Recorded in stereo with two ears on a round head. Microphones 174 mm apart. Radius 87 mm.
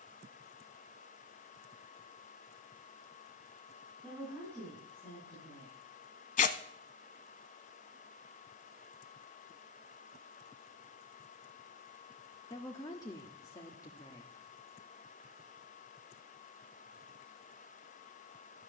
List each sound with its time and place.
4.0 s a woman speaking: 10° left (ahead or behind), 6.5 m
6.4 s tearing paper: 40° left (ahead or behind), 0.8 m
12.5 s a woman speaking: 20° left (ahead or behind), 1.3 m